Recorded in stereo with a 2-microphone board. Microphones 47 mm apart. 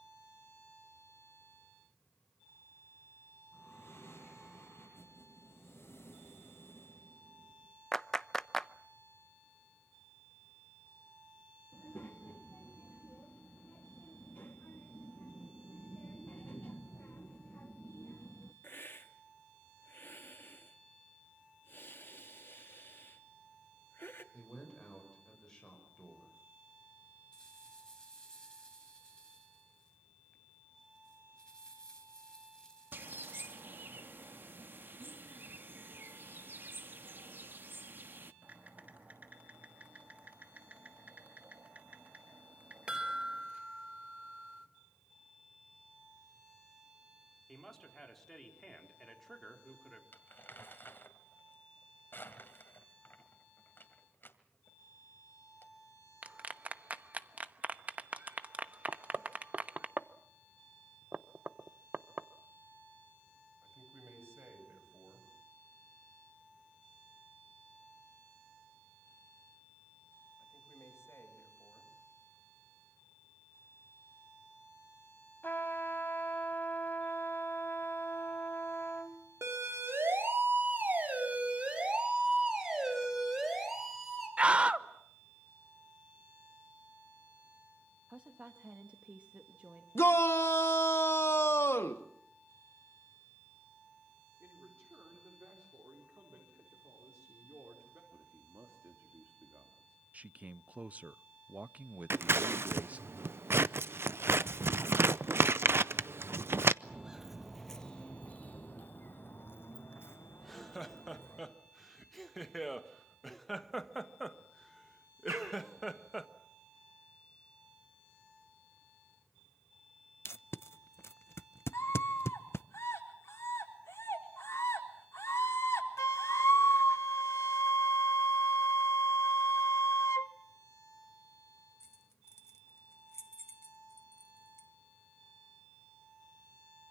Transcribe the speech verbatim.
He went out at the shop door. He must have had a steady hand and a trigger who could have... Say, therefore, I think we may say, therefore, Jehoshaphat turned into pieces at the joint. Goal! In return, the vengeful incumbent had fallen Signor to bet. But if he must introduce the gods. She came closer, walking with the grace. Yeah.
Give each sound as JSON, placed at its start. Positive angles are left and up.
{"t": 3.5, "sound": "breathing", "side_deg": 60, "distance_m": 7.5}
{"t": 7.9, "sound": "a clap", "side_deg": 10, "distance_m": 0.6}
{"t": 11.7, "sound": "a child speaking", "side_deg": 50, "distance_m": 1.0}
{"t": 18.6, "sound": "a hiss", "side_deg": 55, "distance_m": 1.6}
{"t": 24.3, "sound": "a man speaking", "side_deg": 15, "distance_m": 5.0}
{"t": 27.3, "sound": "a rattle", "side_deg": 20, "distance_m": 3.5}
{"t": 32.9, "sound": "a bird", "side_deg": -50, "distance_m": 1.1}
{"t": 38.4, "sound": "typing on a keyboard", "side_deg": -40, "distance_m": 5.5}
{"t": 42.9, "sound": "a chime", "side_deg": -25, "distance_m": 3.5}
{"t": 47.5, "sound": "a man speaking", "side_deg": 10, "distance_m": 4.0}
{"t": 50.1, "sound": "crumpling", "side_deg": 50, "distance_m": 2.0}
{"t": 56.2, "sound": "a clap", "side_deg": -30, "distance_m": 0.9}
{"t": 58.9, "sound": "knocking", "side_deg": -35, "distance_m": 0.7}
{"t": 63.6, "sound": "a man speaking", "side_deg": -65, "distance_m": 8.5}
{"t": 70.4, "sound": "a man speaking", "side_deg": 70, "distance_m": 8.5}
{"t": 75.4, "sound": "a trumpet", "side_deg": 45, "distance_m": 2.5}
{"t": 79.4, "sound": "a siren", "side_deg": -70, "distance_m": 3.0}
{"t": 84.4, "sound": "a scream", "side_deg": -25, "distance_m": 1.0}
{"t": 88.1, "sound": "a woman speaking", "side_deg": -30, "distance_m": 1.5}
{"t": 90.0, "sound": "a shout", "side_deg": 60, "distance_m": 1.3}
{"t": 94.4, "sound": "a man speaking", "side_deg": -65, "distance_m": 4.5}
{"t": 98.1, "sound": "a man speaking", "side_deg": -80, "distance_m": 2.5}
{"t": 100.1, "sound": "a man speaking", "side_deg": -35, "distance_m": 0.6}
{"t": 102.1, "sound": "scissors", "side_deg": -65, "distance_m": 0.5}
{"t": 106.8, "sound": "footsteps", "side_deg": -20, "distance_m": 1.7}
{"t": 110.4, "sound": "laughter", "side_deg": 5, "distance_m": 1.4}
{"t": 115.3, "sound": "a bird", "side_deg": -70, "distance_m": 6.5}
{"t": 120.2, "sound": "tape being pulled", "side_deg": 70, "distance_m": 0.5}
{"t": 121.7, "sound": "a scream", "side_deg": 75, "distance_m": 4.5}
{"t": 126.0, "sound": "a flute", "side_deg": 80, "distance_m": 0.9}
{"t": 131.8, "sound": "keys jangling", "side_deg": 80, "distance_m": 1.4}